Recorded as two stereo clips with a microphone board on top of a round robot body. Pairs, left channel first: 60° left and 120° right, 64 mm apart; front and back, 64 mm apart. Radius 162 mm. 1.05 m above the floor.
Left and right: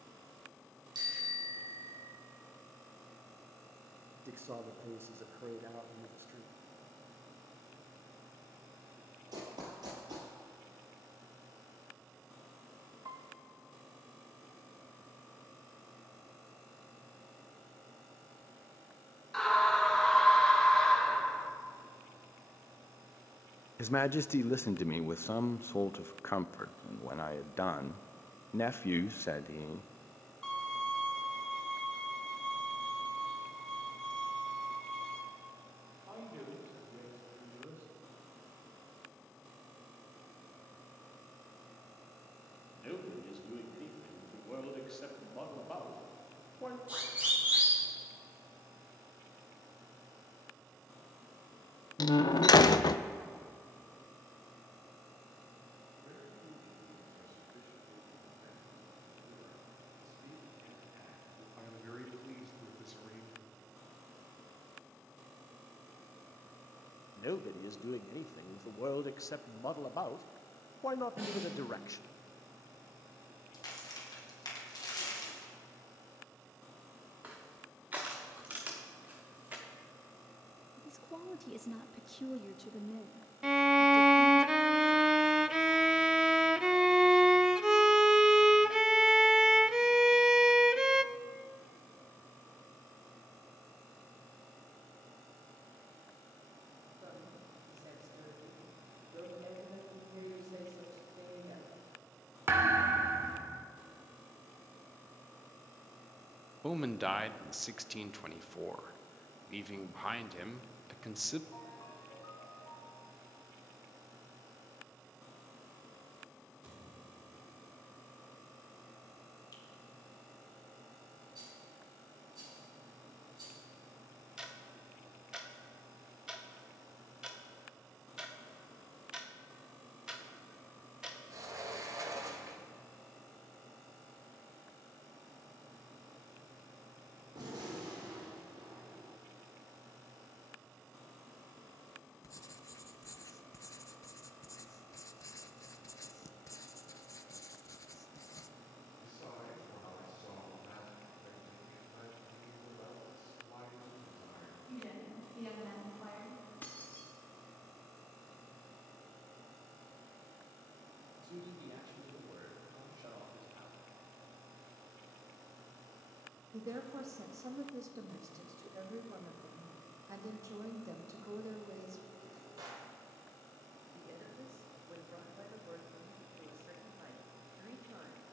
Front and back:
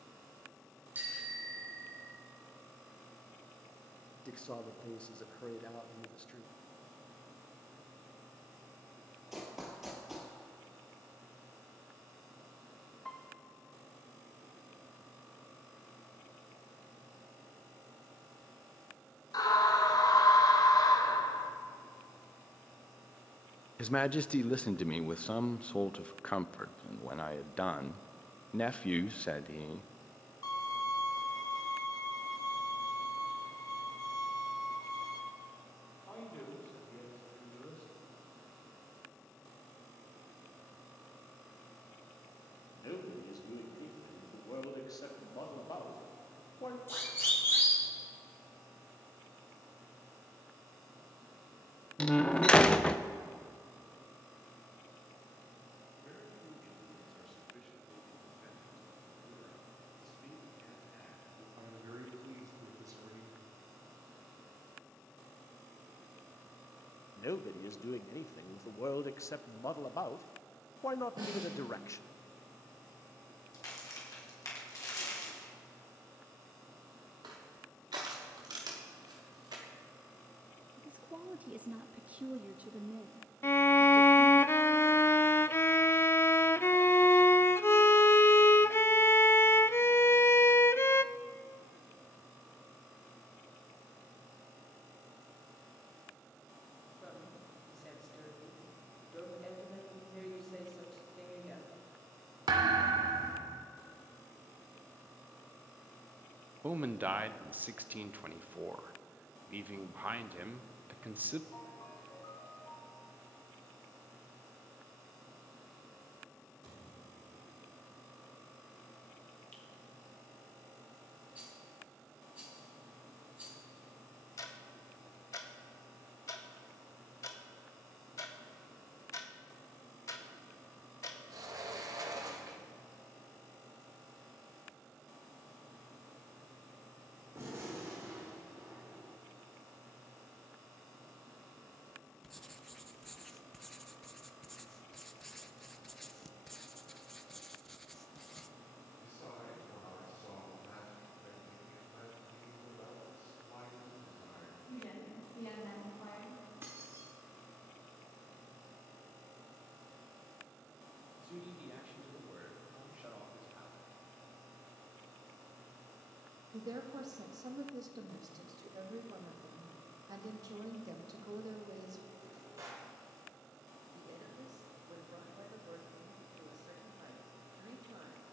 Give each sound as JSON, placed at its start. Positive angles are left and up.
{"t": 0.9, "sound": "a bicycle bell", "azimuth_deg": -120, "distance_m": 3.0}
{"t": 4.2, "sound": "a man speaking", "azimuth_deg": -70, "distance_m": 1.1}
{"t": 9.3, "sound": "running footsteps", "azimuth_deg": -95, "distance_m": 1.5}
{"t": 13.1, "sound": "a piano", "azimuth_deg": -80, "distance_m": 0.8}
{"t": 19.3, "sound": "a scream", "azimuth_deg": -20, "distance_m": 1.4}
{"t": 23.8, "sound": "a man speaking", "azimuth_deg": 60, "distance_m": 0.5}
{"t": 30.4, "sound": "a violin", "azimuth_deg": -20, "distance_m": 1.6}
{"t": 36.1, "sound": "a man speaking", "azimuth_deg": -60, "distance_m": 4.0}
{"t": 42.8, "sound": "a man speaking", "azimuth_deg": -20, "distance_m": 1.9}
{"t": 46.9, "sound": "a siren", "azimuth_deg": -55, "distance_m": 6.0}
{"t": 52.0, "sound": "a door slam", "azimuth_deg": 75, "distance_m": 0.5}
{"t": 56.0, "sound": "a man speaking", "azimuth_deg": -85, "distance_m": 2.5}
{"t": 61.6, "sound": "a man speaking", "azimuth_deg": 150, "distance_m": 2.5}
{"t": 67.2, "sound": "a man speaking", "azimuth_deg": 35, "distance_m": 0.6}
{"t": 71.2, "sound": "a snare drum", "azimuth_deg": -175, "distance_m": 4.0}
{"t": 73.5, "sound": "a crack", "azimuth_deg": 35, "distance_m": 3.5}
{"t": 77.2, "sound": "crushing", "azimuth_deg": 175, "distance_m": 0.7}
{"t": 80.8, "sound": "a woman speaking", "azimuth_deg": 145, "distance_m": 0.7}
{"t": 83.4, "sound": "a violin", "azimuth_deg": -40, "distance_m": 0.5}
{"t": 97.0, "sound": "a woman speaking", "azimuth_deg": -85, "distance_m": 3.0}
{"t": 102.5, "sound": "a thud", "azimuth_deg": -175, "distance_m": 0.7}
{"t": 106.6, "sound": "a man speaking", "azimuth_deg": 150, "distance_m": 0.8}
{"t": 111.5, "sound": "a ringtone", "azimuth_deg": 20, "distance_m": 2.5}
{"t": 116.6, "sound": "a thud", "azimuth_deg": 180, "distance_m": 6.5}
{"t": 119.5, "sound": "a finger snap", "azimuth_deg": 70, "distance_m": 2.0}
{"t": 121.3, "sound": "a rattle", "azimuth_deg": -110, "distance_m": 5.5}
{"t": 124.4, "sound": "ticking", "azimuth_deg": -40, "distance_m": 0.7}
{"t": 131.3, "sound": "a sliding door", "azimuth_deg": -155, "distance_m": 1.5}
{"t": 137.3, "sound": "a gunshot", "azimuth_deg": -130, "distance_m": 2.5}
{"t": 142.2, "sound": "writing", "azimuth_deg": 85, "distance_m": 0.7}
{"t": 149.0, "sound": "a man speaking", "azimuth_deg": 40, "distance_m": 4.5}
{"t": 154.7, "sound": "a woman speaking", "azimuth_deg": -25, "distance_m": 3.5}
{"t": 156.6, "sound": "keys jangling", "azimuth_deg": 125, "distance_m": 1.2}
{"t": 161.2, "sound": "a man speaking", "azimuth_deg": -110, "distance_m": 2.5}
{"t": 166.5, "sound": "a woman speaking", "azimuth_deg": -160, "distance_m": 1.6}
{"t": 172.2, "sound": "a drawer", "azimuth_deg": -140, "distance_m": 1.5}
{"t": 173.9, "sound": "a woman speaking", "azimuth_deg": -170, "distance_m": 2.0}